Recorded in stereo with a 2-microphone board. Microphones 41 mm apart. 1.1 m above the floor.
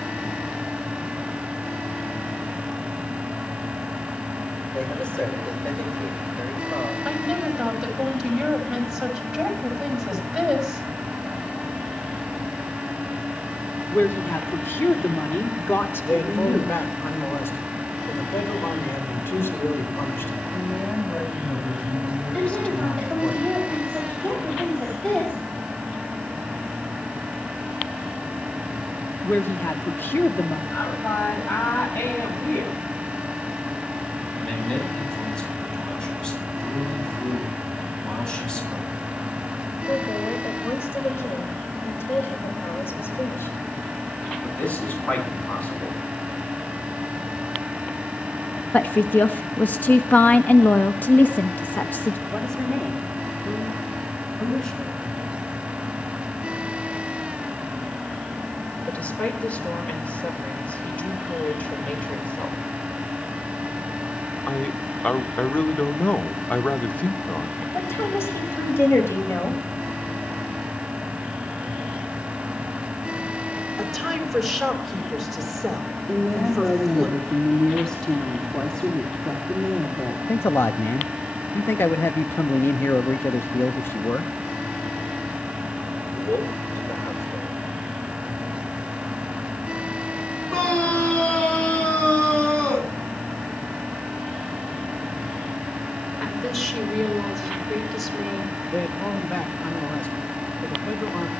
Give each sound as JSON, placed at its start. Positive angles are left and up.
{"t": 4.7, "sound": "a man speaking", "side_deg": 30, "distance_m": 5.5}
{"t": 7.0, "sound": "a woman speaking", "side_deg": -15, "distance_m": 6.0}
{"t": 13.9, "sound": "a woman speaking", "side_deg": 65, "distance_m": 3.0}
{"t": 16.0, "sound": "a man speaking", "side_deg": 70, "distance_m": 5.0}
{"t": 20.5, "sound": "a woman speaking", "side_deg": 35, "distance_m": 5.0}
{"t": 22.3, "sound": "a woman speaking", "side_deg": 10, "distance_m": 7.5}
{"t": 29.2, "sound": "a woman speaking", "side_deg": 55, "distance_m": 1.6}
{"t": 30.7, "sound": "a woman speaking", "side_deg": 75, "distance_m": 7.5}
{"t": 34.4, "sound": "a man speaking", "side_deg": 20, "distance_m": 8.5}
{"t": 39.9, "sound": "a woman speaking", "side_deg": 70, "distance_m": 5.5}
{"t": 44.4, "sound": "a man speaking", "side_deg": 35, "distance_m": 9.0}
{"t": 48.7, "sound": "a woman speaking", "side_deg": 45, "distance_m": 1.1}
{"t": 52.3, "sound": "a woman speaking", "side_deg": 15, "distance_m": 3.0}
{"t": 58.9, "sound": "a woman speaking", "side_deg": 35, "distance_m": 4.0}
{"t": 64.5, "sound": "a man speaking", "side_deg": 35, "distance_m": 1.0}
{"t": 67.7, "sound": "a woman speaking", "side_deg": 85, "distance_m": 5.5}
{"t": 73.8, "sound": "a woman speaking", "side_deg": 0, "distance_m": 4.5}
{"t": 76.1, "sound": "a woman speaking", "side_deg": 15, "distance_m": 2.5}
{"t": 80.3, "sound": "a man speaking", "side_deg": 65, "distance_m": 0.7}
{"t": 86.1, "sound": "a man speaking", "side_deg": 80, "distance_m": 4.5}
{"t": 90.5, "sound": "a scream", "side_deg": 20, "distance_m": 9.0}
{"t": 96.2, "sound": "a woman speaking", "side_deg": 0, "distance_m": 5.0}
{"t": 98.6, "sound": "a man speaking", "side_deg": 35, "distance_m": 2.0}